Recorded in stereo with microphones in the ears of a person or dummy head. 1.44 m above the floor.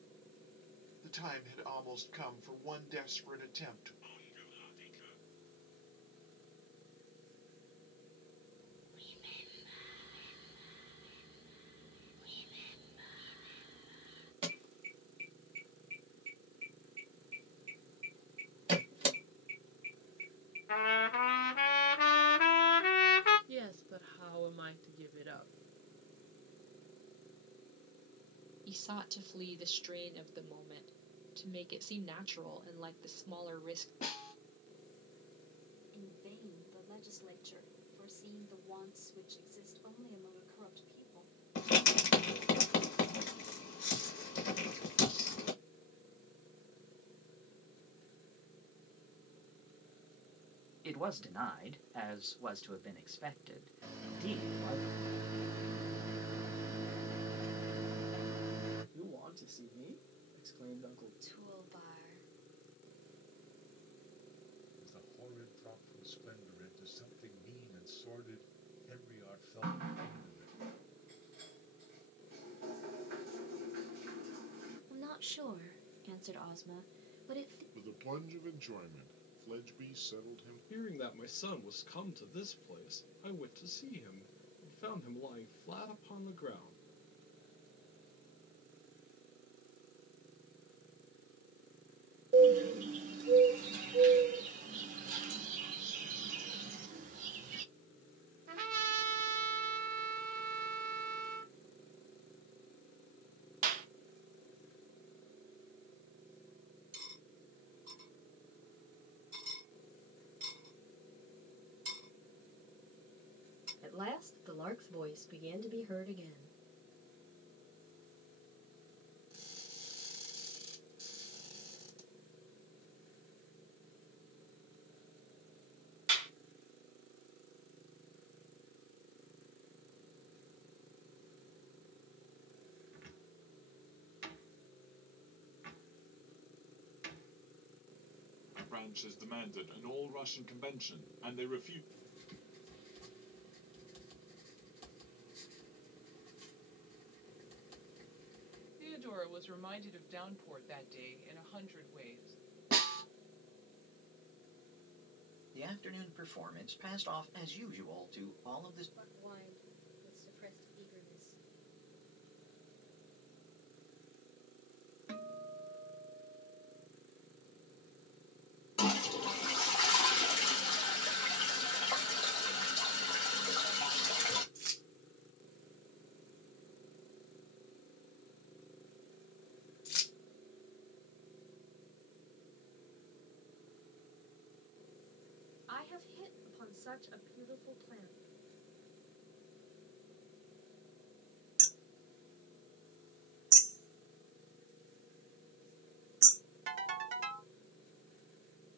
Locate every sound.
1.0 s a man speaking: 25° right (ahead or behind), 1.4 m
4.0 s whispering: 50° left (ahead or behind), 0.6 m
8.6 s whispering: 30° right (ahead or behind), 1.6 m
14.4 s an alarm: 30° right (ahead or behind), 0.8 m
20.7 s a trumpet: 50° left (ahead or behind), 0.7 m
23.5 s a woman speaking: 65° right (ahead or behind), 0.5 m
28.7 s a woman speaking: 25° right (ahead or behind), 0.7 m
34.0 s a snare drum: 45° left (ahead or behind), 0.8 m
35.9 s a woman speaking: 20° right (ahead or behind), 1.4 m
41.5 s writing: 55° left (ahead or behind), 1.0 m
50.8 s a man speaking: 5° right (ahead or behind), 1.0 m
53.8 s a microwave: 20° right (ahead or behind), 0.8 m
58.9 s a man speaking: 25° right (ahead or behind), 0.7 m
61.2 s a woman speaking: 70° right (ahead or behind), 1.5 m
64.8 s a man speaking: 5° left (ahead or behind), 1.0 m
69.6 s a running tap: 60° right (ahead or behind), 1.1 m
74.9 s a woman speaking: 65° right (ahead or behind), 0.7 m
77.7 s a man speaking: 70° right (ahead or behind), 0.8 m
80.7 s a man speaking: 45° left (ahead or behind), 0.6 m
92.3 s a bird: 50° right (ahead or behind), 0.5 m
98.5 s a trumpet: 50° right (ahead or behind), 0.7 m
103.6 s a clap: 50° right (ahead or behind), 0.6 m
106.9 s cutlery clinking: 65° right (ahead or behind), 1.8 m
113.8 s a woman speaking: 20° right (ahead or behind), 1.1 m
119.3 s crushing: 30° right (ahead or behind), 1.7 m
126.1 s a clap: 75° right (ahead or behind), 1.4 m
132.9 s a cupboard door: 60° right (ahead or behind), 0.8 m
138.6 s a man speaking: 20° right (ahead or behind), 1.5 m
141.9 s writing: 35° right (ahead or behind), 1.1 m
148.8 s a woman speaking: 10° right (ahead or behind), 1.0 m
152.7 s a snare drum: 60° right (ahead or behind), 1.0 m
155.5 s a man speaking: 25° right (ahead or behind), 1.3 m
159.0 s a woman speaking: 60° right (ahead or behind), 1.4 m
165.1 s a guitar: 60° right (ahead or behind), 0.7 m
168.8 s a toilet flushing: 30° left (ahead or behind), 0.7 m
174.6 s keys jangling: 55° right (ahead or behind), 0.7 m
179.8 s keys jangling: 60° left (ahead or behind), 0.7 m
185.7 s a woman speaking: 75° right (ahead or behind), 1.1 m
191.6 s hammering: 75° right (ahead or behind), 0.8 m
196.7 s a ringtone: 50° right (ahead or behind), 0.7 m